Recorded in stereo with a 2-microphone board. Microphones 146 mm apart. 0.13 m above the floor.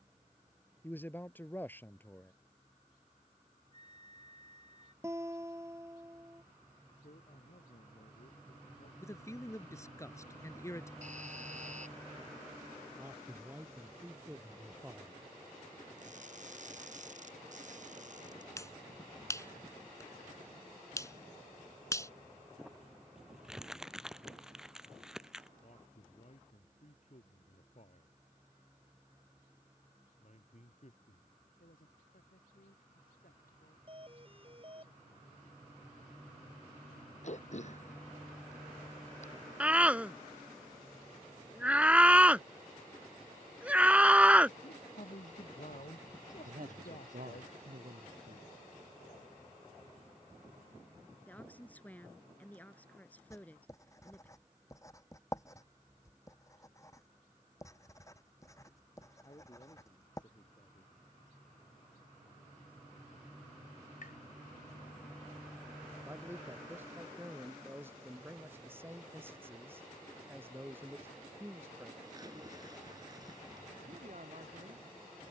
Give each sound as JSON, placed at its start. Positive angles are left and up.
{"t": 0.8, "sound": "a man speaking", "side_deg": 15}
{"t": 3.7, "sound": "a flute", "side_deg": -45}
{"t": 5.0, "sound": "a guitar", "side_deg": -20}
{"t": 7.0, "sound": "a man speaking", "side_deg": 60}
{"t": 9.0, "sound": "a man speaking", "side_deg": 20}
{"t": 11.0, "sound": "a buzzer", "side_deg": -55}
{"t": 13.0, "sound": "a man speaking", "side_deg": -10}
{"t": 16.0, "sound": "crushing", "side_deg": -55}
{"t": 18.6, "sound": "a finger snap", "side_deg": 20}
{"t": 22.6, "sound": "crumpling", "side_deg": -5}
{"t": 25.6, "sound": "a man speaking", "side_deg": 50}
{"t": 31.6, "sound": "a woman speaking", "side_deg": 75}
{"t": 33.9, "sound": "a doorbell", "side_deg": -40}
{"t": 37.2, "sound": "throat clearing", "side_deg": 50}
{"t": 39.6, "sound": "a scream", "side_deg": -10}
{"t": 44.6, "sound": "a man speaking", "side_deg": 60}
{"t": 46.5, "sound": "a man speaking", "side_deg": -75}
{"t": 51.3, "sound": "a woman speaking", "side_deg": 10}
{"t": 53.3, "sound": "writing", "side_deg": 20}
{"t": 59.2, "sound": "a man speaking", "side_deg": 30}
{"t": 64.0, "sound": "tapping", "side_deg": 60}
{"t": 66.0, "sound": "a man speaking", "side_deg": -15}
{"t": 72.0, "sound": "a splash", "side_deg": -25}
{"t": 73.9, "sound": "a man speaking", "side_deg": -55}